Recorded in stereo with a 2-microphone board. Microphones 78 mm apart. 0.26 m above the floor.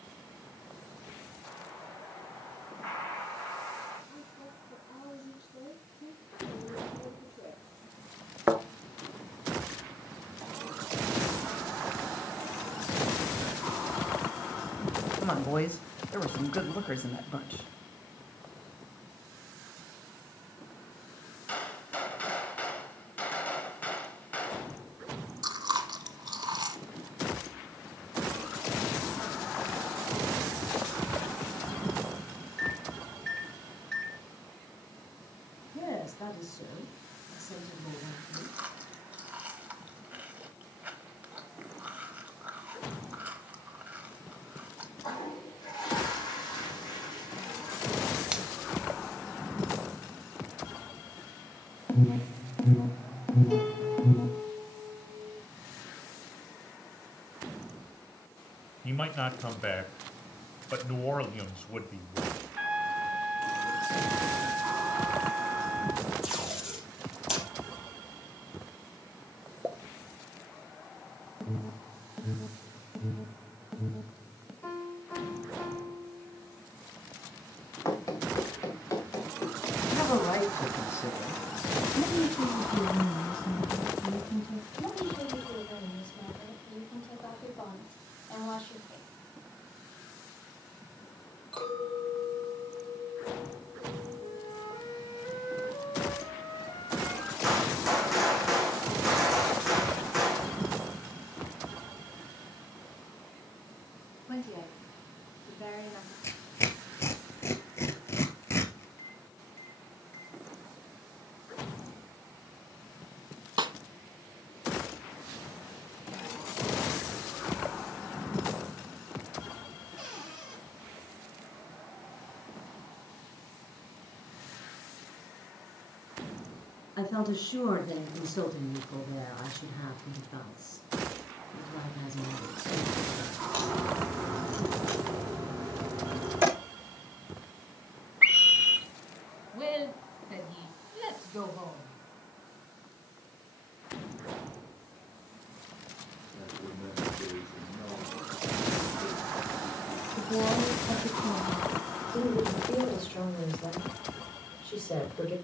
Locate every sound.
1.4 s an explosion: 25° left (ahead or behind), 3.5 m
4.1 s a woman speaking: 45° left (ahead or behind), 7.5 m
8.5 s a thud: 25° right (ahead or behind), 0.6 m
15.2 s a woman speaking: 20° left (ahead or behind), 0.9 m
21.5 s a gunshot: 20° left (ahead or behind), 1.3 m
25.4 s chewing: 65° right (ahead or behind), 1.1 m
27.0 s a gunshot: 75° left (ahead or behind), 5.5 m
32.6 s a microwave: 5° left (ahead or behind), 3 m
35.7 s a woman speaking: 45° left (ahead or behind), 2 m
38.3 s chewing: 20° right (ahead or behind), 1.1 m
45.0 s a toilet flushing: 55° left (ahead or behind), 6.5 m
48.3 s a finger snap: 10° right (ahead or behind), 0.9 m
51.9 s an alarm: 25° left (ahead or behind), 0.8 m
53.5 s a piano: 5° left (ahead or behind), 5 m
58.8 s a man speaking: 15° left (ahead or behind), 0.9 m
62.6 s a trumpet: 10° right (ahead or behind), 1.2 m
66.2 s tape being pulled: 5° right (ahead or behind), 4.5 m
69.6 s a pop: 15° right (ahead or behind), 0.5 m
71.4 s an alarm: 5° right (ahead or behind), 0.8 m
74.6 s a piano: 30° left (ahead or behind), 6.5 m
77.8 s running footsteps: 45° left (ahead or behind), 1.8 m; by 79.8 s 40° left (ahead or behind), 3 m
79.8 s a man speaking: 35° left (ahead or behind), 2.5 m
81.9 s a woman speaking: 20° left (ahead or behind), 6.5 m
84.8 s a woman speaking: 25° left (ahead or behind), 7 m
91.5 s a clink: 10° left (ahead or behind), 5.5 m
94.2 s a flute: 45° left (ahead or behind), 4.5 m
97.4 s a gunshot: centre (ahead or behind), 2.5 m
104.3 s a woman speaking: 30° left (ahead or behind), 3.5 m
106.2 s tearing paper: 35° left (ahead or behind), 0.9 m
109.0 s a microwave: 30° left (ahead or behind), 1.1 m
113.6 s a snare drum: 75° right (ahead or behind), 0.6 m
120.0 s a cupboard door: 5° right (ahead or behind), 5.5 m
127.0 s a woman speaking: 60° left (ahead or behind), 2.5 m
133.5 s a crack: 25° right (ahead or behind), 5 m
138.2 s a scream: 20° right (ahead or behind), 1.6 m
139.5 s a woman speaking: 15° right (ahead or behind), 2.5 m
146.3 s a man speaking: 35° left (ahead or behind), 3.5 m
150.2 s a woman speaking: 45° left (ahead or behind), 7 m
152.1 s a woman speaking: 25° left (ahead or behind), 7 m